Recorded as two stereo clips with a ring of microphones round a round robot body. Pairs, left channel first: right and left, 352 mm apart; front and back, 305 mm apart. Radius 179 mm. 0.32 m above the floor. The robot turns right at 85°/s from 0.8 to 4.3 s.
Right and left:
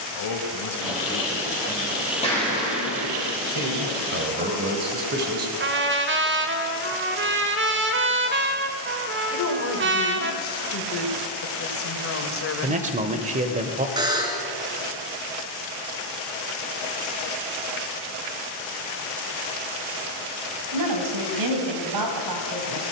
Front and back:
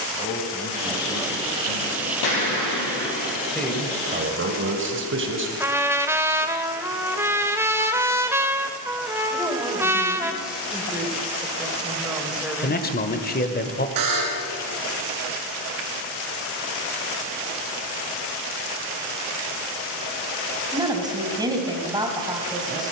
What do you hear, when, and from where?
0.1 s a man speaking: 80° right, 1.9 m; by 2.1 s 35° left, 1.9 m
2.2 s an explosion: 15° right, 4.5 m; by 3.3 s 75° left, 4.5 m
3.5 s a man speaking: 80° left, 1.9 m; by 5.5 s 145° left, 1.9 m
5.6 s a trumpet: 105° left, 1.1 m
9.3 s a woman speaking: 95° right, 1.5 m
12.6 s a man speaking: 35° left, 1.2 m
14.0 s a buzzer: 170° left, 2 m
20.7 s a woman speaking: 105° left, 2.5 m